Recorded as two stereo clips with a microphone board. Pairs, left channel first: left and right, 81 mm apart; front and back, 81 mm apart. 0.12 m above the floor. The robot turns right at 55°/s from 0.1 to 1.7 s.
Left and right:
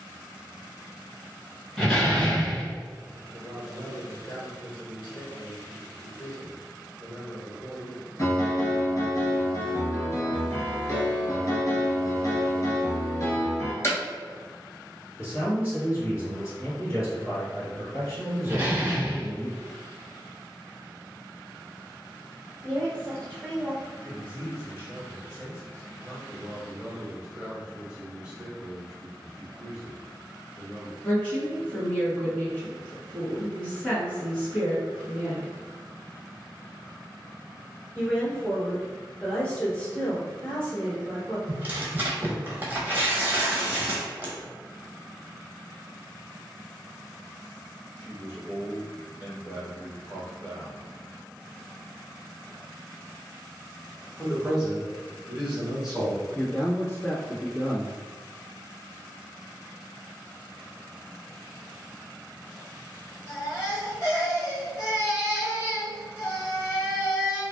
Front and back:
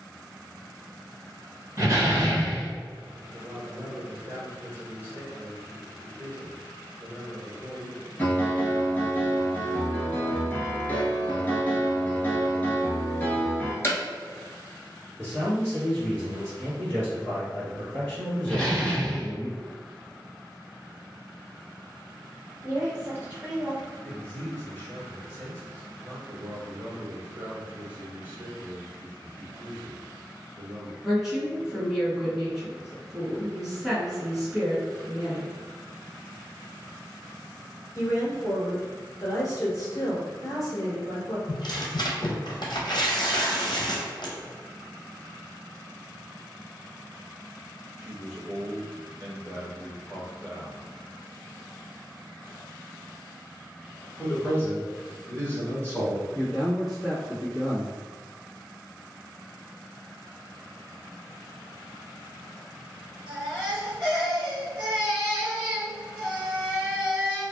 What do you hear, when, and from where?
1.8 s a door slam: 160° left, 1.1 m
3.3 s a man speaking: 135° left, 1.5 m
8.2 s a piano: 65° left, 0.9 m
13.8 s hammering: 50° left, 1.1 m
15.2 s a man speaking: 70° left, 1.9 m
18.5 s a door slam: 60° right, 1.0 m
22.6 s a woman speaking: 140° left, 1.8 m
24.0 s a man speaking: 70° left, 2.0 m
26.3 s a man speaking: 150° right, 1.1 m
31.0 s a woman speaking: 105° left, 1.3 m
38.0 s a woman speaking: 20° left, 1.4 m
41.5 s tearing paper: 20° right, 0.8 m
48.0 s a man speaking: 95° left, 1.6 m
54.2 s a man speaking: 20° right, 1.1 m
56.3 s a man speaking: 90° left, 1.5 m
63.3 s a baby crying: 85° left, 1.6 m